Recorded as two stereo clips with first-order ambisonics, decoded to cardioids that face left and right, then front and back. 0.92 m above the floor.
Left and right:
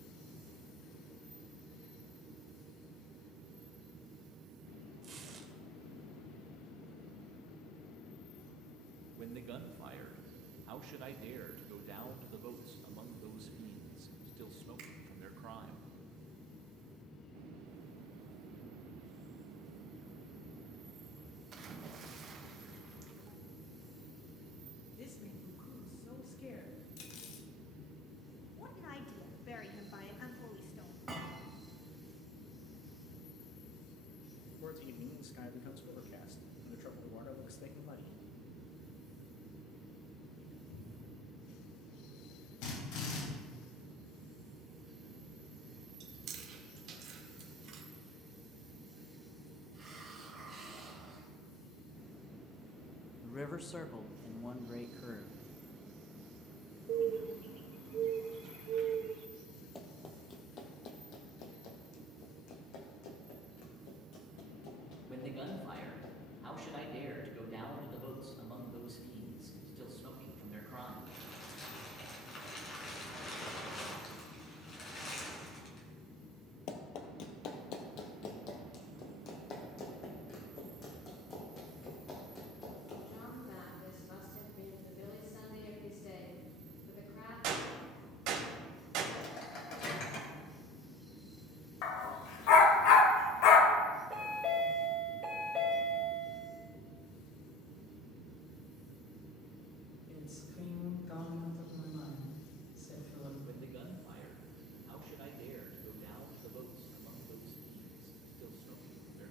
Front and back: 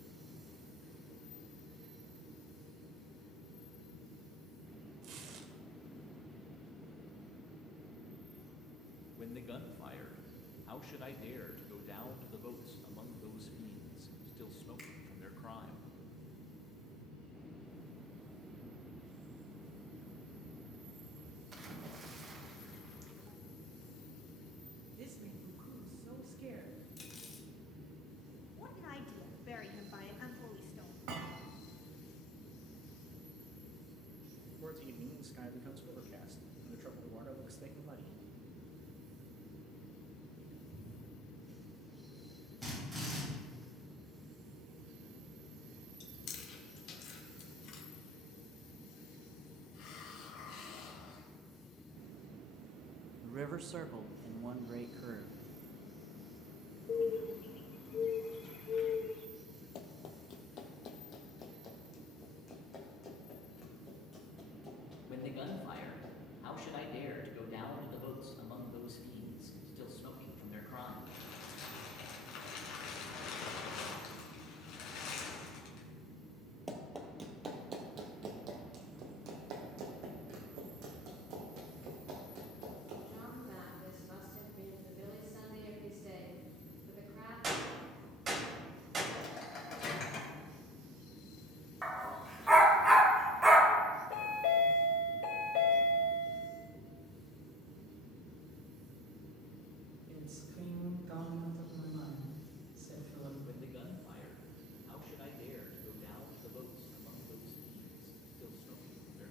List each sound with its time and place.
5.0 s tearing paper: 150° right, 1.1 m
9.2 s a man speaking: 65° right, 0.9 m
14.8 s a finger snap: 105° right, 2.5 m
21.5 s a splash: 130° right, 1.0 m
25.0 s a woman speaking: 140° left, 1.3 m
27.0 s cutlery clinking: 70° left, 1.3 m
28.6 s a woman speaking: 45° left, 1.0 m
31.1 s a thud: 170° right, 2 m
34.6 s a man speaking: 110° left, 1.0 m
40.7 s a cupboard door: 105° left, 1.7 m
42.6 s a drill: 95° left, 4.5 m
46.0 s chewing: 40° right, 1.5 m
49.7 s a hiss: 15° right, 2.5 m
53.2 s a man speaking: 160° left, 0.5 m
56.9 s a bird: 50° right, 0.7 m
59.8 s running footsteps: 15° left, 1.4 m; by 66.1 s 85° left, 5.5 m
65.1 s a man speaking: straight ahead, 3 m
71.1 s crumpling: 30° left, 3 m
76.7 s running footsteps: 90° left, 1.4 m; by 83.0 s 150° left, 5 m
83.0 s a woman speaking: 120° left, 2 m
87.4 s a gunshot: 115° right, 2 m
89.1 s a microwave: 55° left, 3.5 m
91.8 s a dog barking: 95° left, 1.2 m
94.1 s a chime: 5° right, 4 m
100.1 s a woman speaking: 140° left, 4.5 m
103.4 s a man speaking: 65° right, 3.5 m